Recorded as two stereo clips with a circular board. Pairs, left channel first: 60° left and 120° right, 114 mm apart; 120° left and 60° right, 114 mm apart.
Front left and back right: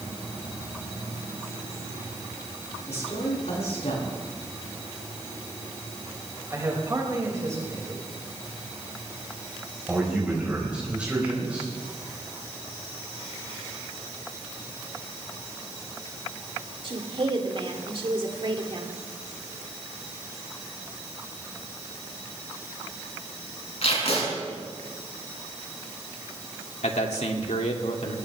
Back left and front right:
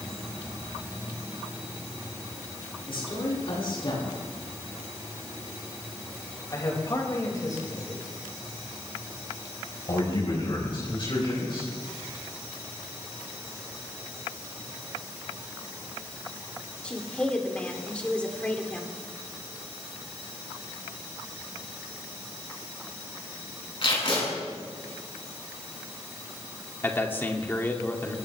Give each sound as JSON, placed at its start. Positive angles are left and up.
{"t": 2.9, "sound": "a man speaking", "azimuth_deg": 80, "distance_m": 8.0}
{"t": 6.5, "sound": "a man speaking", "azimuth_deg": 180, "distance_m": 5.5}
{"t": 9.9, "sound": "a man speaking", "azimuth_deg": 160, "distance_m": 4.5}
{"t": 16.8, "sound": "a woman speaking", "azimuth_deg": -160, "distance_m": 2.5}
{"t": 23.8, "sound": "tape being pulled", "azimuth_deg": 80, "distance_m": 6.5}
{"t": 26.8, "sound": "a man speaking", "azimuth_deg": 50, "distance_m": 2.5}